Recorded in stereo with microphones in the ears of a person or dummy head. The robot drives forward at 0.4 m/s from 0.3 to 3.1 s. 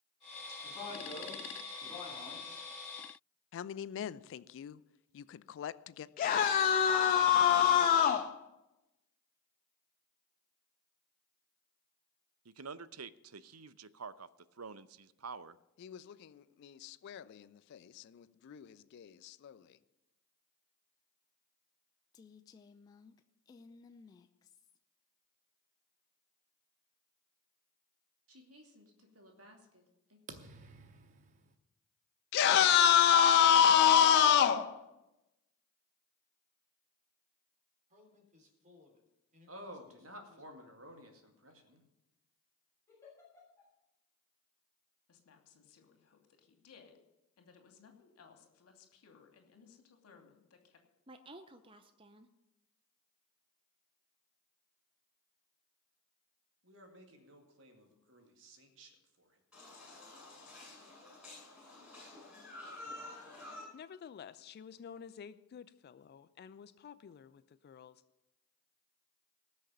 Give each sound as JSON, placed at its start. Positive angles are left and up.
{"t": 0.6, "sound": "a man speaking", "side_deg": 25, "distance_m": 8.0}
{"t": 3.5, "sound": "a woman speaking", "side_deg": 65, "distance_m": 0.6}
{"t": 6.2, "sound": "a scream", "side_deg": 45, "distance_m": 1.0}
{"t": 12.4, "sound": "a man speaking", "side_deg": -85, "distance_m": 0.6}
{"t": 15.8, "sound": "a man speaking", "side_deg": 65, "distance_m": 0.8}
{"t": 22.1, "sound": "a woman speaking", "side_deg": 20, "distance_m": 0.7}
{"t": 28.3, "sound": "a woman speaking", "side_deg": -75, "distance_m": 2.5}
{"t": 30.3, "sound": "a thud", "side_deg": -40, "distance_m": 0.7}
{"t": 32.3, "sound": "a scream", "side_deg": 60, "distance_m": 1.8}
{"t": 37.9, "sound": "a man speaking", "side_deg": -40, "distance_m": 3.5}
{"t": 39.5, "sound": "a man speaking", "side_deg": -75, "distance_m": 2.0}
{"t": 42.9, "sound": "a giggle", "side_deg": 20, "distance_m": 6.5}
{"t": 45.1, "sound": "a woman speaking", "side_deg": 75, "distance_m": 2.5}
{"t": 51.1, "sound": "a woman speaking", "side_deg": -30, "distance_m": 0.6}
{"t": 56.6, "sound": "a man speaking", "side_deg": -75, "distance_m": 2.0}
{"t": 59.5, "sound": "a baby crying", "side_deg": -5, "distance_m": 9.0}
{"t": 63.7, "sound": "a woman speaking", "side_deg": 45, "distance_m": 0.6}